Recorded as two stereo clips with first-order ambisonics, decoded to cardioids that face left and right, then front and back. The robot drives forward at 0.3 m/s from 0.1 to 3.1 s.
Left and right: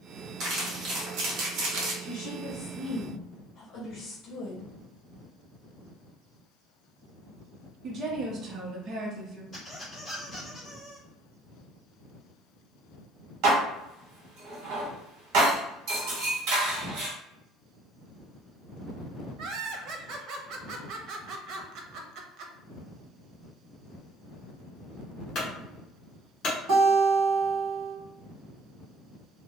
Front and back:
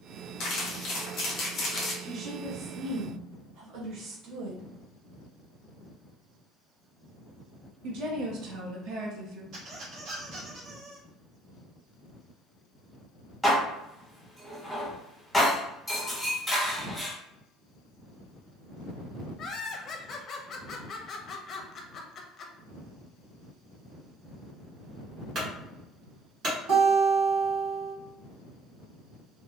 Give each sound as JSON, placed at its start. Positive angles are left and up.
{"t": 0.4, "sound": "crumpling", "azimuth_deg": -40, "distance_m": 1.1}
{"t": 2.0, "sound": "a woman speaking", "azimuth_deg": 120, "distance_m": 0.8}
{"t": 7.8, "sound": "a woman speaking", "azimuth_deg": -145, "distance_m": 0.6}
{"t": 9.5, "sound": "a squeak", "azimuth_deg": 165, "distance_m": 1.0}
{"t": 13.4, "sound": "dishes clattering", "azimuth_deg": -90, "distance_m": 1.2}
{"t": 19.4, "sound": "laughter", "azimuth_deg": -60, "distance_m": 0.5}
{"t": 25.4, "sound": "a clunk", "azimuth_deg": 130, "distance_m": 1.6}
{"t": 26.7, "sound": "a guitar", "azimuth_deg": -140, "distance_m": 1.3}